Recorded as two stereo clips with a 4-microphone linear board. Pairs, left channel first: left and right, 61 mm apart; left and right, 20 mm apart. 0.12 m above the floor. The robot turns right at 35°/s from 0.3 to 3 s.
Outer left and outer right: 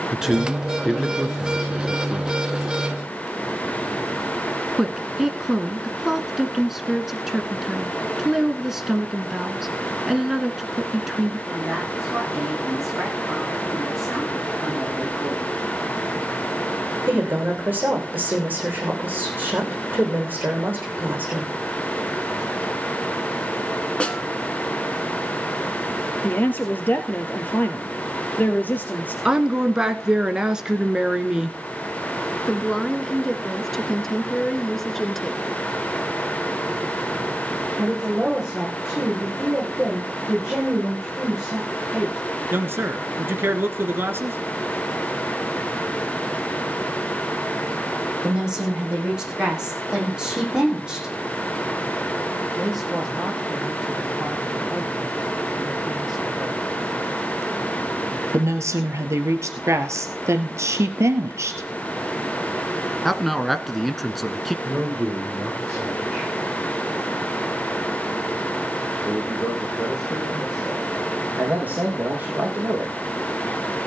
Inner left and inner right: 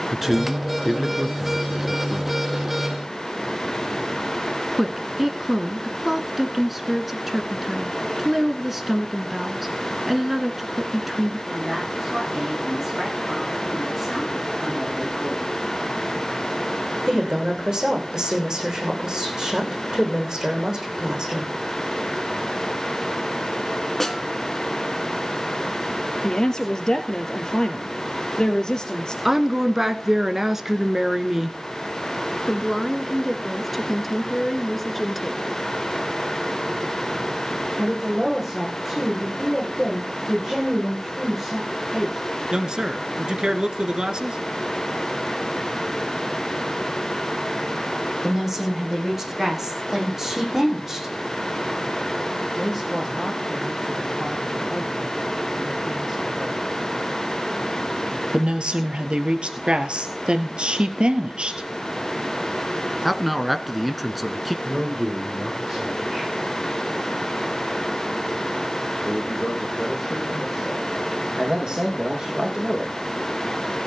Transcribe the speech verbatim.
Two biblical passages are quoted. Quick, eat clone, a cloth dipped in spirits of turpentine, to lay over the stomach and bowels, and another to put between. And that is what made them strike off in the stomach when they were cold. He had gone up herself as soon as her shop was shut to administer a mustard plaster. The answer was definite and final. Their resistance. I'm going back there and ask her to marry me. The blind indifference to contemporary usage and take. But at the lowest level, too, the real thing, the genuine, true sacrifice. Young sir, would you care to look through the glasses? But no sooner had they reached the grass than she vanished. This was not But no sooner had they reached the grass than she vanished. Half an hour after the entrance of the kick road door, and then the same girl, she'd like to know it.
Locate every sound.
0.1 s a man speaking: 10° right (ahead or behind), 1.9 m; by 2.4 s 20° left (ahead or behind), 1.9 m
4.8 s a woman speaking: 5° right (ahead or behind), 1.2 m
11.5 s a woman speaking: centre (ahead or behind), 8.5 m
17.1 s a woman speaking: 30° right (ahead or behind), 6.5 m
24.0 s a snare drum: 20° left (ahead or behind), 1.3 m
26.2 s a woman speaking: 30° left (ahead or behind), 2.5 m
29.2 s a woman speaking: 10° right (ahead or behind), 1.2 m
32.5 s a woman speaking: 5° left (ahead or behind), 1.3 m
37.8 s a woman speaking: 10° right (ahead or behind), 7.5 m
42.5 s a man speaking: 40° right (ahead or behind), 1.4 m
48.2 s a woman speaking: 10° right (ahead or behind), 6.5 m
52.6 s a man speaking: centre (ahead or behind), 5.5 m
58.3 s a woman speaking: 50° right (ahead or behind), 2 m
63.0 s a man speaking: centre (ahead or behind), 1.1 m
64.7 s a man speaking: 5° left (ahead or behind), 8 m
69.0 s a man speaking: centre (ahead or behind), 6 m
71.4 s a man speaking: 30° right (ahead or behind), 5 m